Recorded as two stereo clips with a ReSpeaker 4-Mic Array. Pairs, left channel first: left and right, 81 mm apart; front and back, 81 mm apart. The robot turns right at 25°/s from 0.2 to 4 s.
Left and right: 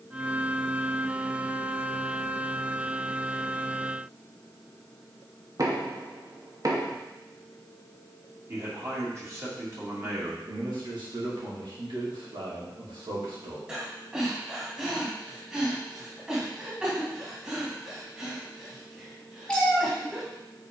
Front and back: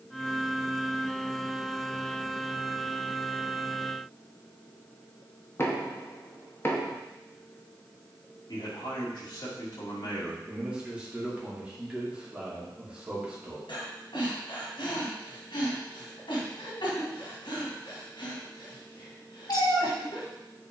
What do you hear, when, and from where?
5.6 s knocking: 55° right, 1.2 m
8.5 s a man speaking: 35° right, 2.5 m
10.4 s a man speaking: 105° right, 2.5 m
13.7 s breathing: 15° right, 2.5 m
19.5 s a cat meowing: 15° left, 1.4 m